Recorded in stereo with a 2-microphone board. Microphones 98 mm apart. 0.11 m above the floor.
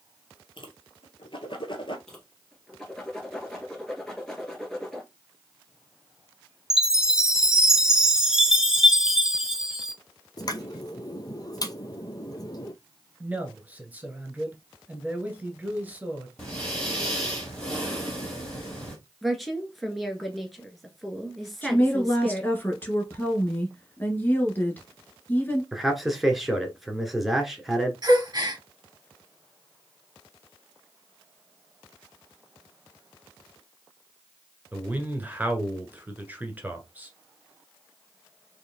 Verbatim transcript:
No, said Sir Andred, and therewith he drew his sword. Virtue, for mere good nature, is a fool, is sense. She made a last spirit. effort to repel me, and yielded, even... Perhaps his face showed it, for Missus Ashe added... The wind howled through the treetops.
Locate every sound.
0.6 s a whoosh: 55° left (ahead or behind), 1.3 m
2.1 s a whoosh: 5° left (ahead or behind), 1.8 m
6.7 s a chime: 5° right (ahead or behind), 1.0 m
10.4 s a pop: 40° left (ahead or behind), 0.6 m
13.2 s a man speaking: 15° right (ahead or behind), 1.3 m
16.4 s breathing: 10° left (ahead or behind), 2.5 m
19.2 s a woman speaking: centre (ahead or behind), 1.3 m
21.6 s a woman speaking: 20° left (ahead or behind), 1.5 m
25.7 s a man speaking: centre (ahead or behind), 1.2 m
28.0 s a gasp: 40° right (ahead or behind), 1.9 m
34.7 s a man speaking: 15° right (ahead or behind), 1.2 m